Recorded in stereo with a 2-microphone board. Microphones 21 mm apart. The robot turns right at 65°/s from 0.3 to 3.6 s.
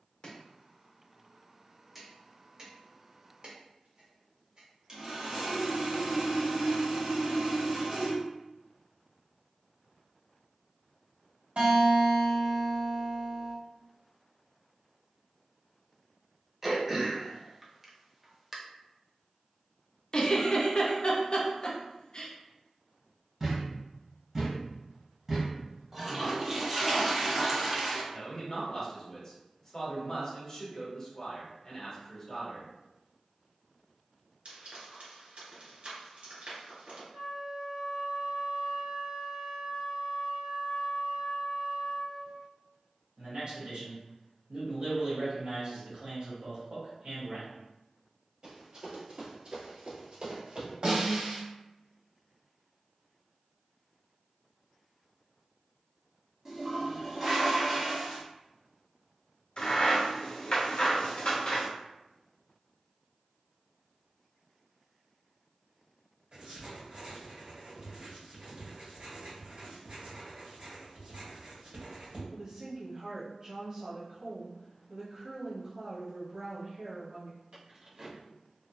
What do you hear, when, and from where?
0.2 s chopping: 45° left (ahead or behind), 1.1 m; by 4.7 s 50° right (ahead or behind), 1.1 m
4.9 s sawing: 25° right (ahead or behind), 1.1 m
11.6 s a guitar: 60° right (ahead or behind), 1.6 m
16.6 s throat clearing: 15° right (ahead or behind), 0.7 m
20.1 s a giggle: 45° left (ahead or behind), 0.6 m
23.4 s a thud: 15° right (ahead or behind), 1.5 m
25.9 s a toilet flushing: 15° right (ahead or behind), 0.8 m
28.1 s a man speaking: 30° left (ahead or behind), 1.3 m
34.5 s frying: 70° right (ahead or behind), 1.9 m
37.1 s a flute: 50° right (ahead or behind), 1.5 m
43.2 s a man speaking: 50° right (ahead or behind), 1.6 m
48.4 s running footsteps: 35° right (ahead or behind), 1.8 m; by 50.7 s 50° right (ahead or behind), 1.8 m
50.8 s a snare drum: 45° right (ahead or behind), 1.3 m
56.5 s a toilet flushing: 20° right (ahead or behind), 1.2 m
59.6 s a crack: 55° left (ahead or behind), 0.9 m
66.3 s writing: 65° right (ahead or behind), 1.9 m
72.3 s a woman speaking: 50° right (ahead or behind), 1.0 m
77.5 s keys jangling: 60° right (ahead or behind), 0.9 m